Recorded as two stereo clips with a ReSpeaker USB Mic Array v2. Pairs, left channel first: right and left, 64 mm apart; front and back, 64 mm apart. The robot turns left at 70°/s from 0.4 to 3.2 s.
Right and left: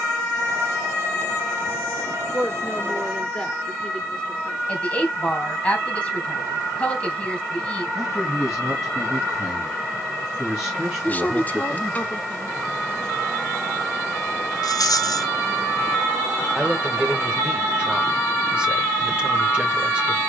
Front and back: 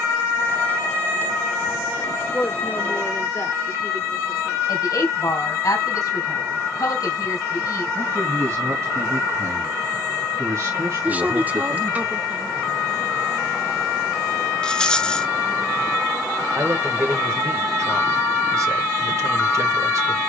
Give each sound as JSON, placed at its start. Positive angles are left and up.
{"t": 2.3, "sound": "a woman speaking", "azimuth_deg": 40, "distance_m": 1.1}
{"t": 4.7, "sound": "a woman speaking", "azimuth_deg": -20, "distance_m": 2.5}
{"t": 8.0, "sound": "a man speaking", "azimuth_deg": 170, "distance_m": 3.0}
{"t": 11.0, "sound": "a woman speaking", "azimuth_deg": -135, "distance_m": 0.9}
{"t": 14.6, "sound": "a rattle", "azimuth_deg": -75, "distance_m": 0.9}
{"t": 16.6, "sound": "a woman speaking", "azimuth_deg": 160, "distance_m": 1.8}